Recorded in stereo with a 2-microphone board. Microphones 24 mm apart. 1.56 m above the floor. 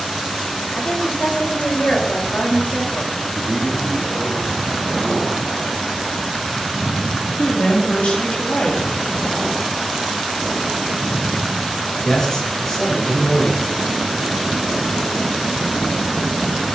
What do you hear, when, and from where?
0.8 s a woman speaking: 80° left, 3.5 m
3.2 s a man speaking: 10° right (ahead or behind), 2.5 m
7.4 s a woman speaking: 65° left (ahead or behind), 3 m
11.9 s a man speaking: 35° left (ahead or behind), 3 m